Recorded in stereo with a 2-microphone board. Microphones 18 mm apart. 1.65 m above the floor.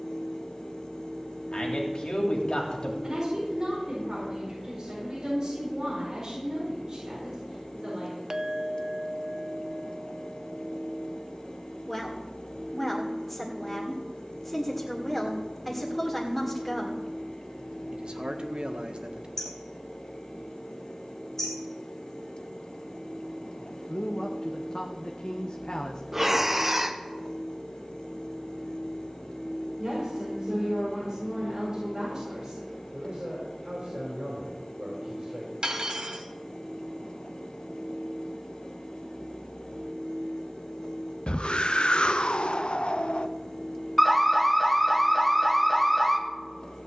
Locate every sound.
1.5 s a man speaking: 60° left (ahead or behind), 3 m
3.0 s a woman speaking: 30° right (ahead or behind), 4.5 m
8.3 s a clink: 40° right (ahead or behind), 0.7 m
11.9 s a woman speaking: centre (ahead or behind), 2 m
17.9 s a man speaking: 70° right (ahead or behind), 1.6 m
19.4 s hammering: 20° left (ahead or behind), 3.5 m
23.6 s a man speaking: 45° left (ahead or behind), 1.1 m
26.1 s breathing: 20° right (ahead or behind), 0.9 m
29.8 s a woman speaking: 25° right (ahead or behind), 5 m
32.9 s a man speaking: 60° right (ahead or behind), 4.5 m
35.6 s cutlery clinking: 60° right (ahead or behind), 2.0 m
41.3 s a whoosh: 75° left (ahead or behind), 0.6 m
44.0 s an alarm: 5° left (ahead or behind), 1.2 m